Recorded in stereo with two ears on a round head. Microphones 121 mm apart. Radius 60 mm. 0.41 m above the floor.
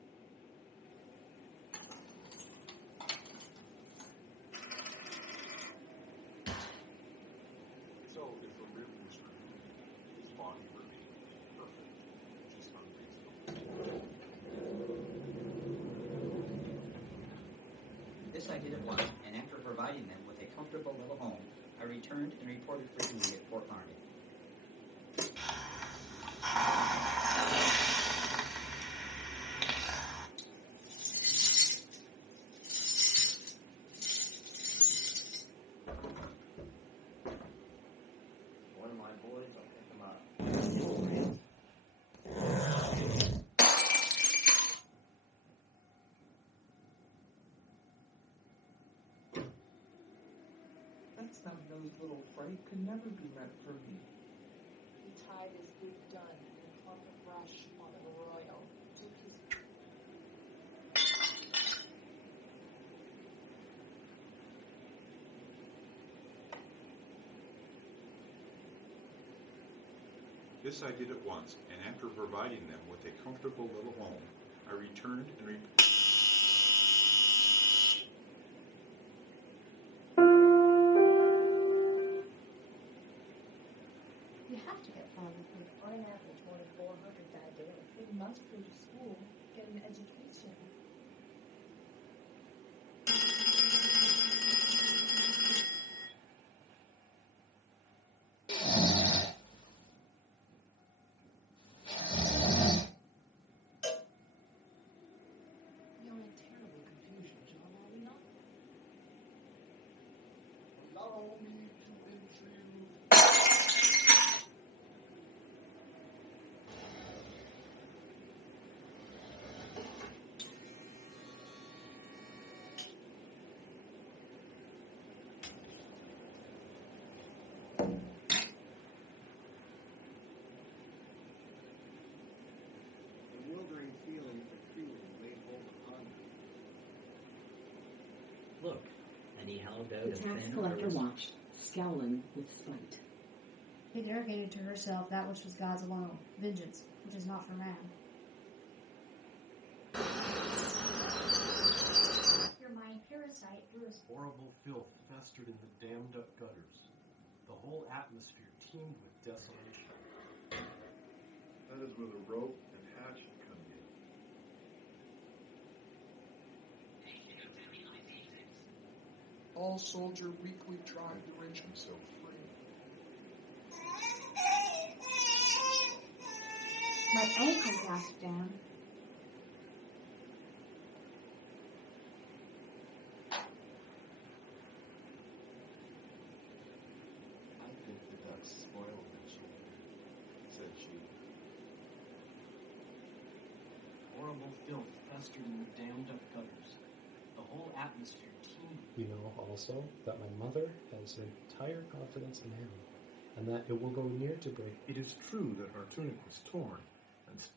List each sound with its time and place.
1.7 s keys jangling: 5° left (ahead or behind), 0.5 m; by 4.1 s 45° left (ahead or behind), 2.5 m
4.5 s a dropped coin: 65° left (ahead or behind), 1.5 m
6.5 s a gunshot: 35° left (ahead or behind), 1.7 m
8.1 s a man speaking: 30° left (ahead or behind), 1.5 m
13.5 s a sliding door: 40° left (ahead or behind), 1.5 m
18.3 s a man speaking: 60° left (ahead or behind), 4 m
23.0 s a camera shutter: 55° left (ahead or behind), 2 m
25.4 s a hiss: centre (ahead or behind), 0.8 m
30.4 s cutlery clinking: 70° left (ahead or behind), 1.5 m
35.9 s a thud: 55° left (ahead or behind), 1.7 m
38.8 s a man speaking: 30° left (ahead or behind), 1.4 m
40.4 s a zipper: 45° left (ahead or behind), 1.0 m
43.6 s breaking glass: 75° left (ahead or behind), 1.6 m
49.3 s a door slam: 50° left (ahead or behind), 4 m
51.2 s a woman speaking: 25° left (ahead or behind), 1.6 m
55.0 s a woman speaking: 40° left (ahead or behind), 1.5 m
59.5 s a whoosh: 50° right (ahead or behind), 0.7 m
61.0 s breaking glass: 45° left (ahead or behind), 1.1 m
66.5 s chopping: 25° left (ahead or behind), 1.7 m
70.6 s a man speaking: 5° right (ahead or behind), 1.3 m
75.8 s a bell: 25° left (ahead or behind), 0.6 m
80.2 s a piano: 35° left (ahead or behind), 0.8 m
84.5 s a woman speaking: 35° left (ahead or behind), 2.5 m
85.8 s a woman speaking: 50° left (ahead or behind), 3 m
88.0 s a woman speaking: 30° left (ahead or behind), 3 m
93.1 s a phone ringing: 25° left (ahead or behind), 1.4 m
98.5 s snoring: 35° left (ahead or behind), 0.9 m
103.8 s a cowbell: 60° left (ahead or behind), 3 m
106.0 s a woman speaking: 55° left (ahead or behind), 4.5 m
110.8 s a man speaking: 50° left (ahead or behind), 1.4 m
113.1 s breaking glass: 75° left (ahead or behind), 2.5 m
116.7 s a drawer: 40° left (ahead or behind), 1.5 m
120.4 s a buzzer: 65° left (ahead or behind), 3.5 m
125.4 s tapping: 60° left (ahead or behind), 1.1 m
128.3 s a camera shutter: 75° left (ahead or behind), 3 m
133.2 s a man speaking: 65° left (ahead or behind), 2 m
138.6 s a man speaking: 15° right (ahead or behind), 1.3 m
140.1 s a woman speaking: 40° left (ahead or behind), 4 m
143.9 s a woman speaking: 25° left (ahead or behind), 2 m
149.9 s a bird: 5° left (ahead or behind), 0.6 m
152.6 s a woman speaking: 75° left (ahead or behind), 2.5 m
154.1 s a man speaking: 20° right (ahead or behind), 1.2 m
159.4 s a cupboard door: 40° left (ahead or behind), 0.8 m
161.7 s a man speaking: 10° left (ahead or behind), 1.4 m
167.0 s whispering: 50° left (ahead or behind), 3.5 m
169.6 s a man speaking: 45° left (ahead or behind), 1.1 m
173.7 s a baby crying: 60° left (ahead or behind), 3 m
177.1 s a woman speaking: 65° left (ahead or behind), 2.0 m
183.3 s a clap: 40° left (ahead or behind), 3 m
187.6 s a man speaking: 40° left (ahead or behind), 3 m
194.1 s a man speaking: 55° left (ahead or behind), 2.0 m
199.0 s a man speaking: 30° right (ahead or behind), 0.8 m
204.9 s a man speaking: 10° left (ahead or behind), 0.9 m